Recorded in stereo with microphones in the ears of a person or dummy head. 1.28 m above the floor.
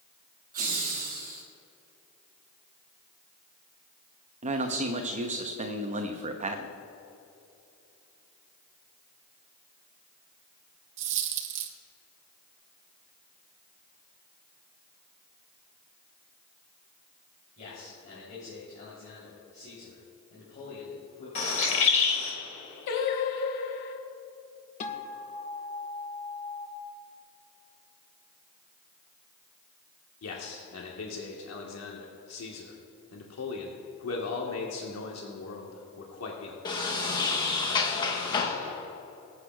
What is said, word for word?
And I don't see much use of spending the money for a patent. Yes, and in his age, Alexander, Caesar, and Napoleon did equivalent. Yes, and in his age, Alexander, Caesar, and Napoleon, who have all made some noise in the world, were quite beyond.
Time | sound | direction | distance
0.5 | laughter | 40° right (ahead or behind) | 1.2 m
4.4 | a man speaking | 35° right (ahead or behind) | 0.7 m
11.0 | a dropped coin | 40° right (ahead or behind) | 0.9 m
17.6 | a man speaking | 40° left (ahead or behind) | 3.5 m
21.4 | a bird | 45° left (ahead or behind) | 1.4 m
22.9 | singing | 65° left (ahead or behind) | 1.1 m
24.8 | a guitar | 40° left (ahead or behind) | 1.1 m
30.2 | a man speaking | 75° left (ahead or behind) | 1.3 m
36.6 | a sliding door | 25° left (ahead or behind) | 0.9 m